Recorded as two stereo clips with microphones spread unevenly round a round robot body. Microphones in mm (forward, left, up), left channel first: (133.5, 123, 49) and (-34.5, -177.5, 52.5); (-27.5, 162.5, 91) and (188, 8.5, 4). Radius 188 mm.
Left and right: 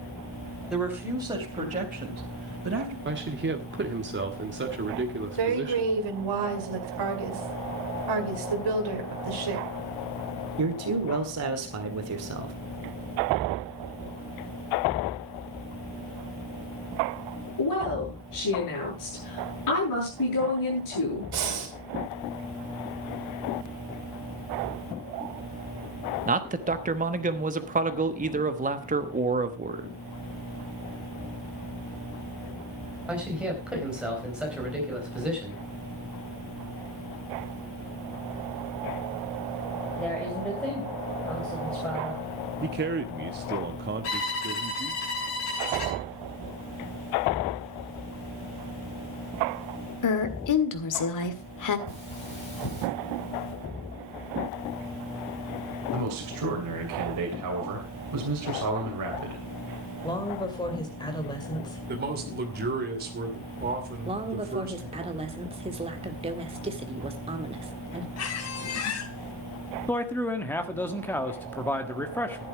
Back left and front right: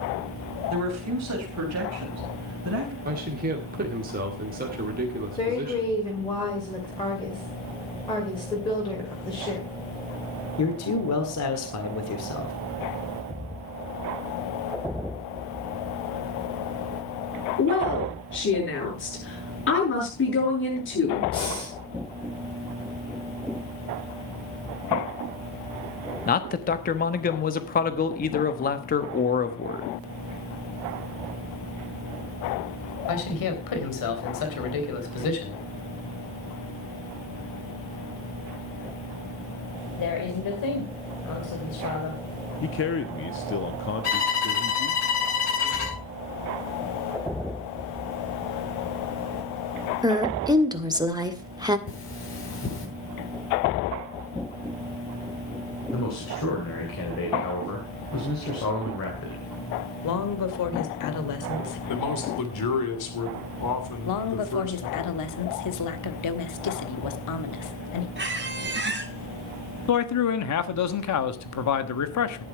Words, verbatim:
There were a few such projections. But after Why should he have put himself in such a ridiculous Very position? Very brave and wise looked Argus, Argus, the builder of the ship. You're too well satisfied with yourself. Well, she announced, I must be going in too. Not that Doctor Monaghan was a prodigal either of laughter or of word. Why should he have put himself in such a ridiculous position? There isn't a thing, answered Miss Charlotte. He carried me, still unconscious, didn't he? Her indoors life had... The most extraordinary candidate, however, was Mister Solomon Rapid. Long before his adolescence. The most luxurious were often Long the before first. his adolescence, his lack of domesticity was ominous. And so I threw in half a dozen cows to provide the refreshment.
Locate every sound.
0.7 s a woman speaking: 30° right, 3 m; by 3.0 s 70° right, 3.5 m
3.0 s a man speaking: 65° right, 1.8 m
5.4 s a woman speaking: 135° right, 2.5 m
10.6 s a man speaking: 165° right, 1.7 m
17.6 s a woman speaking: 105° left, 8.5 m
21.3 s breathing: 135° right, 3 m
26.3 s a man speaking: 155° right, 1.2 m
33.1 s a man speaking: 155° left, 4 m
40.0 s a woman speaking: 150° left, 2.5 m
42.6 s a man speaking: 165° right, 0.9 m
44.0 s a violin: 115° left, 8.5 m
50.0 s a woman speaking: 30° left, 1.9 m
51.9 s cutlery clinking: 105° left, 8.5 m
55.9 s a man speaking: 155° right, 3 m
60.0 s a woman speaking: 140° left, 2.5 m
61.9 s a man speaking: straight behind, 2.5 m
64.0 s a woman speaking: 165° left, 1.5 m
68.2 s a squeak: 15° left, 2 m
69.9 s a man speaking: 145° left, 1.5 m